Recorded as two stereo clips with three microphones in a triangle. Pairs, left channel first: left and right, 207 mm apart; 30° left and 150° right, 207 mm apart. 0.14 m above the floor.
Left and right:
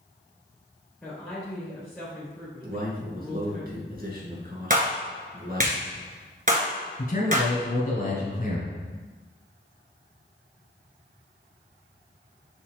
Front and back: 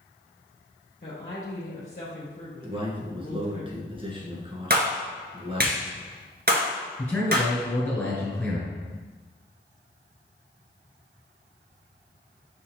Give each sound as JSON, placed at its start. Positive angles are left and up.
{"t": 1.0, "sound": "a woman speaking", "azimuth_deg": 0, "distance_m": 3.0}
{"t": 2.6, "sound": "a man speaking", "azimuth_deg": -95, "distance_m": 2.5}
{"t": 4.7, "sound": "a clap", "azimuth_deg": -130, "distance_m": 2.0}
{"t": 7.0, "sound": "a man speaking", "azimuth_deg": 100, "distance_m": 1.9}